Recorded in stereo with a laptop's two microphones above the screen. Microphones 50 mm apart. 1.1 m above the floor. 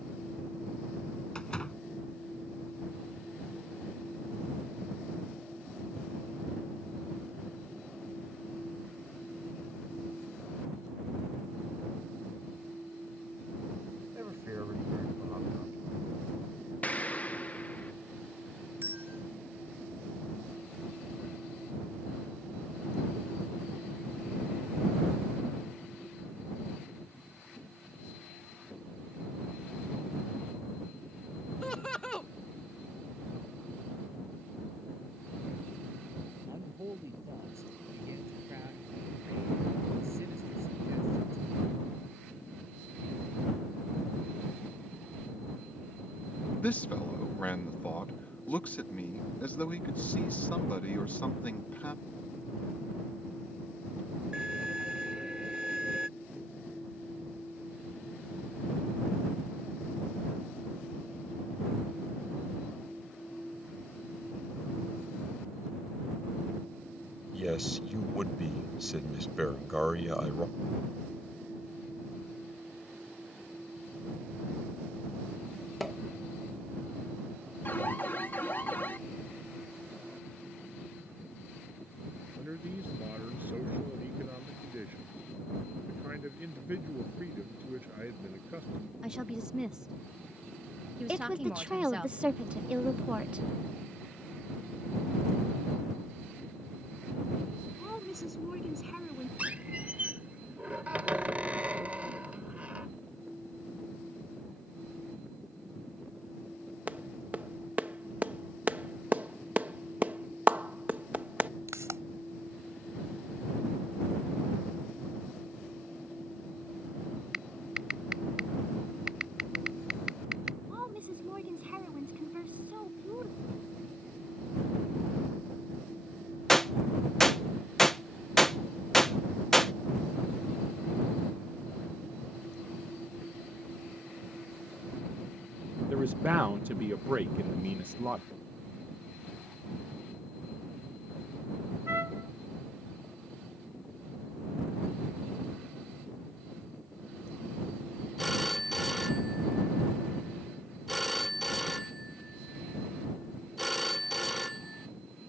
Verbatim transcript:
Never fear returning to Hong Kong. Unholy thoughts began to crowd into sinister suggestions. This fellow, ran the thought, looks at me as though he could see somebody or something pap- Yes, you would be, said Miss Berengaria ironically. Under these modern social and economic conditions, the kind of individual freedom to which I had been accustomed. I shall be dismissed. He was it talking was the trail of the serpent of ill report. Oh, Missus Morgan's heroine. There is bound to be a break in the meanest life.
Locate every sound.
1.4 s a door slam: 20° left (ahead or behind)
14.1 s a man speaking: 65° right (ahead or behind)
16.8 s an explosion: 35° left (ahead or behind)
18.8 s a bell: 55° right (ahead or behind)
31.6 s laughter: 20° left (ahead or behind)
36.5 s a man speaking: 90° right
46.6 s a man speaking: 35° left (ahead or behind)
54.3 s a violin: 15° right (ahead or behind)
67.3 s a man speaking: 5° right (ahead or behind)
75.8 s a pop: centre (ahead or behind)
77.7 s an alarm: 45° left (ahead or behind)
82.4 s a man speaking: 40° right (ahead or behind)
89.0 s a woman speaking: 15° right (ahead or behind)
91.1 s a woman speaking: 25° right (ahead or behind)
97.8 s a woman speaking: centre (ahead or behind)
99.4 s a squeak: 30° right (ahead or behind)
106.9 s a clap: 35° right (ahead or behind)
111.7 s a pop: 75° right (ahead or behind)
117.3 s typing on a keyboard: 15° right (ahead or behind)
120.7 s a woman speaking: 30° right (ahead or behind)
126.5 s a gunshot: 5° left (ahead or behind)
135.9 s a man speaking: 40° right (ahead or behind)
141.9 s a trumpet: 65° right (ahead or behind)
148.2 s a phone ringing: centre (ahead or behind)